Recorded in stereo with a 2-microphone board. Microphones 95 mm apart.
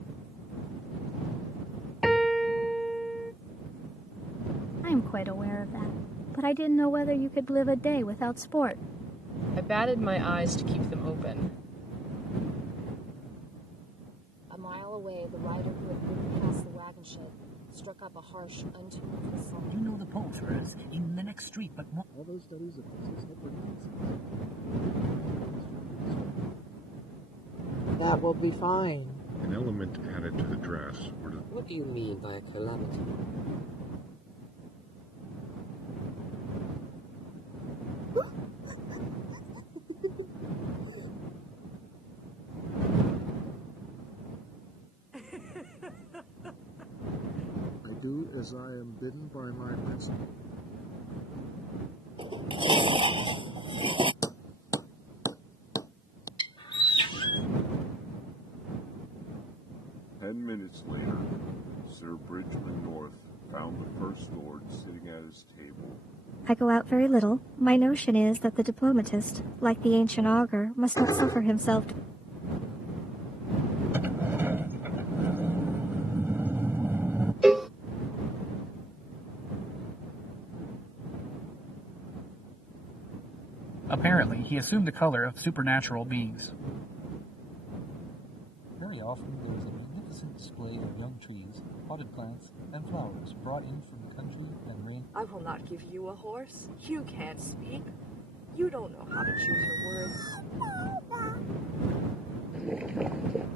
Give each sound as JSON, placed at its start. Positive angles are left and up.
{"t": 2.0, "sound": "a piano", "side_deg": 0}
{"t": 4.8, "sound": "a woman speaking", "side_deg": 25}
{"t": 9.6, "sound": "a woman speaking", "side_deg": -5}
{"t": 14.5, "sound": "a woman speaking", "side_deg": -75}
{"t": 19.7, "sound": "a man speaking", "side_deg": -25}
{"t": 22.1, "sound": "a man speaking", "side_deg": 65}
{"t": 28.0, "sound": "a woman speaking", "side_deg": 75}
{"t": 29.4, "sound": "a man speaking", "side_deg": -10}
{"t": 31.5, "sound": "a man speaking", "side_deg": 75}
{"t": 38.1, "sound": "a giggle", "side_deg": -55}
{"t": 45.1, "sound": "a giggle", "side_deg": -5}
{"t": 47.8, "sound": "a man speaking", "side_deg": 40}
{"t": 52.2, "sound": "dishes clattering", "side_deg": -65}
{"t": 54.2, "sound": "hammering", "side_deg": 35}
{"t": 56.4, "sound": "a bird", "side_deg": 60}
{"t": 60.2, "sound": "a man speaking", "side_deg": 45}
{"t": 66.5, "sound": "a woman speaking", "side_deg": 15}
{"t": 71.0, "sound": "a gunshot", "side_deg": 40}
{"t": 73.9, "sound": "a sliding door", "side_deg": -20}
{"t": 77.4, "sound": "a cowbell", "side_deg": -5}
{"t": 83.9, "sound": "a man speaking", "side_deg": 20}
{"t": 88.8, "sound": "a man speaking", "side_deg": 75}
{"t": 95.2, "sound": "a woman speaking", "side_deg": -15}
{"t": 99.1, "sound": "singing", "side_deg": -40}
{"t": 102.5, "sound": "boiling", "side_deg": -10}